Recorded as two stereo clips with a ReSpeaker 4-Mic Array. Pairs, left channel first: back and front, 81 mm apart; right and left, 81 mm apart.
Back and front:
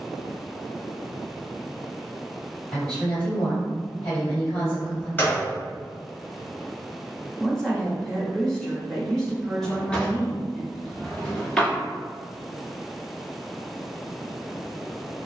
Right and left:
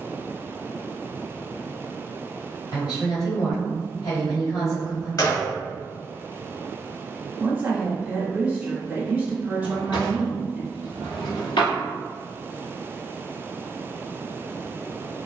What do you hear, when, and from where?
2.7 s a woman speaking: 110° right, 2.0 m
5.2 s a gunshot: 120° right, 1.0 m
7.4 s a woman speaking: 110° left, 0.9 m
9.6 s a drawer: 100° right, 1.2 m